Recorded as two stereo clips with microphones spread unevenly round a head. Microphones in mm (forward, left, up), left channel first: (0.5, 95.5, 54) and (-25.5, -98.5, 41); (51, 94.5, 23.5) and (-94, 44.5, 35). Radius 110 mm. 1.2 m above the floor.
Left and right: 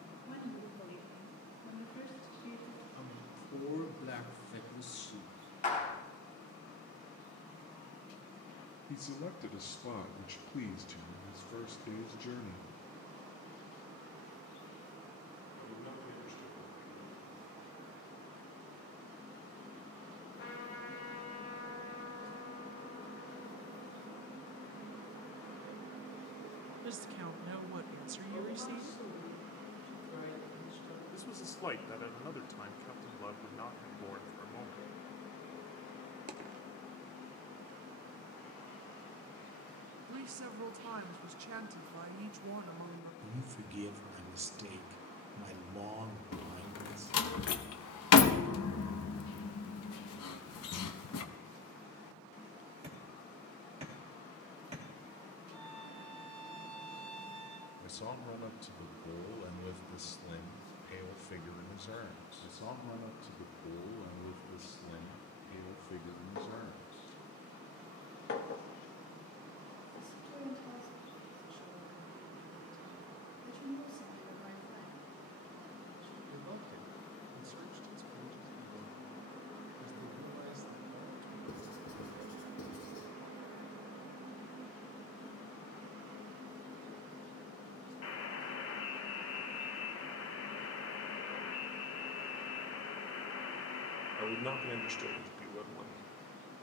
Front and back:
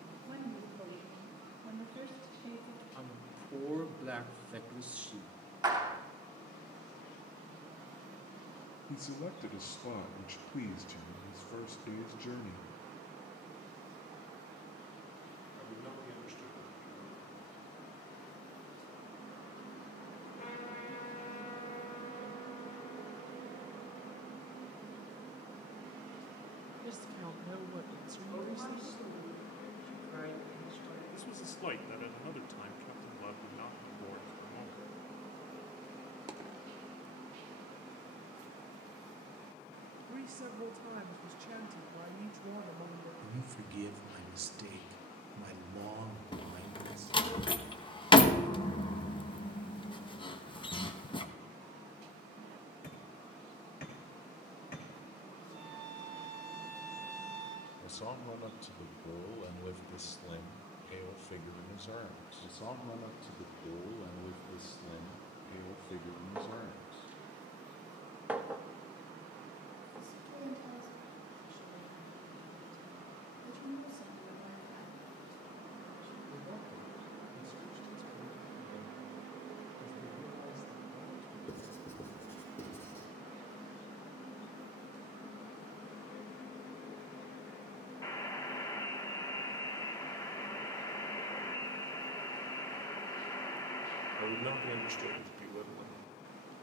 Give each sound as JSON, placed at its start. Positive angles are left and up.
{"t": 0.3, "sound": "a woman speaking", "azimuth_deg": 135, "distance_m": 1.8}
{"t": 3.0, "sound": "a woman speaking", "azimuth_deg": 115, "distance_m": 1.6}
{"t": 5.6, "sound": "a clap", "azimuth_deg": 135, "distance_m": 2.5}
{"t": 8.9, "sound": "a man speaking", "azimuth_deg": 40, "distance_m": 0.8}
{"t": 15.6, "sound": "a man speaking", "azimuth_deg": 115, "distance_m": 5.5}
{"t": 20.4, "sound": "a trumpet", "azimuth_deg": 55, "distance_m": 7.5}
{"t": 26.8, "sound": "a woman speaking", "azimuth_deg": -90, "distance_m": 0.6}
{"t": 28.3, "sound": "a woman speaking", "azimuth_deg": 105, "distance_m": 5.5}
{"t": 31.1, "sound": "a man speaking", "azimuth_deg": 10, "distance_m": 0.8}
{"t": 36.3, "sound": "a dropped coin", "azimuth_deg": -120, "distance_m": 0.7}
{"t": 40.1, "sound": "a woman speaking", "azimuth_deg": -105, "distance_m": 0.9}
{"t": 43.2, "sound": "a man speaking", "azimuth_deg": -150, "distance_m": 1.1}
{"t": 46.3, "sound": "a door slam", "azimuth_deg": 80, "distance_m": 0.9}
{"t": 52.8, "sound": "hammering", "azimuth_deg": -35, "distance_m": 2.0}
{"t": 55.5, "sound": "a violin", "azimuth_deg": 170, "distance_m": 7.0}
{"t": 57.8, "sound": "a man speaking", "azimuth_deg": 55, "distance_m": 1.2}
{"t": 62.4, "sound": "a man speaking", "azimuth_deg": 75, "distance_m": 0.9}
{"t": 66.3, "sound": "a clink", "azimuth_deg": 120, "distance_m": 1.1}
{"t": 70.0, "sound": "a woman speaking", "azimuth_deg": 170, "distance_m": 7.0}
{"t": 76.3, "sound": "a man speaking", "azimuth_deg": -95, "distance_m": 2.0}
{"t": 81.5, "sound": "writing", "azimuth_deg": 95, "distance_m": 4.0}
{"t": 88.0, "sound": "a buzzer", "azimuth_deg": 90, "distance_m": 1.1}
{"t": 94.2, "sound": "a man speaking", "azimuth_deg": 170, "distance_m": 1.8}